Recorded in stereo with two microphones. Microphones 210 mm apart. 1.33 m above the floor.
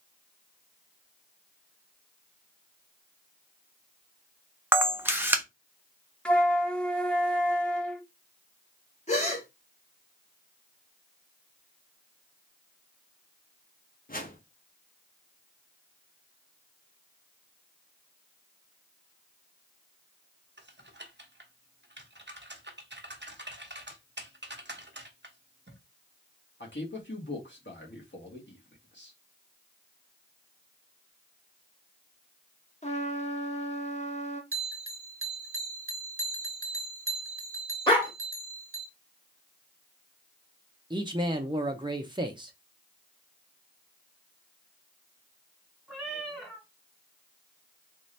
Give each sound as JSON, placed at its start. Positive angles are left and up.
{"t": 4.7, "sound": "a camera shutter", "side_deg": -10, "distance_m": 0.7}
{"t": 6.2, "sound": "a flute", "side_deg": 5, "distance_m": 0.5}
{"t": 9.1, "sound": "a gasp", "side_deg": 35, "distance_m": 1.5}
{"t": 14.1, "sound": "a whoosh", "side_deg": 40, "distance_m": 1.0}
{"t": 20.6, "sound": "typing on a keyboard", "side_deg": -55, "distance_m": 0.8}
{"t": 26.6, "sound": "a man speaking", "side_deg": 60, "distance_m": 1.7}
{"t": 32.8, "sound": "a trumpet", "side_deg": 30, "distance_m": 0.9}
{"t": 34.5, "sound": "a bell", "side_deg": -80, "distance_m": 0.9}
{"t": 37.9, "sound": "a dog barking", "side_deg": 20, "distance_m": 1.9}
{"t": 40.9, "sound": "a man speaking", "side_deg": -20, "distance_m": 0.5}
{"t": 45.9, "sound": "a cat meowing", "side_deg": 0, "distance_m": 1.5}